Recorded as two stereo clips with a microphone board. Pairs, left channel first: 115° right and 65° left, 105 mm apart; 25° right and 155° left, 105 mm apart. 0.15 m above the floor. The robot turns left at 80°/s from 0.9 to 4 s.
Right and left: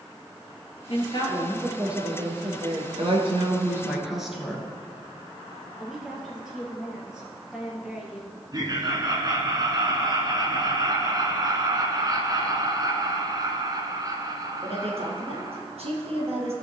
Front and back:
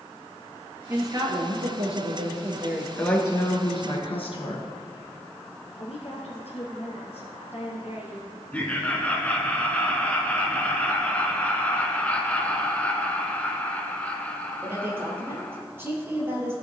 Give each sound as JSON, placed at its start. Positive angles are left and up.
{"t": 0.9, "sound": "a man speaking", "azimuth_deg": -135, "distance_m": 2.0}
{"t": 3.0, "sound": "a woman speaking", "azimuth_deg": 65, "distance_m": 2.0}
{"t": 5.8, "sound": "a woman speaking", "azimuth_deg": -15, "distance_m": 3.0}
{"t": 8.5, "sound": "laughter", "azimuth_deg": 50, "distance_m": 1.5}
{"t": 14.6, "sound": "a woman speaking", "azimuth_deg": 90, "distance_m": 3.0}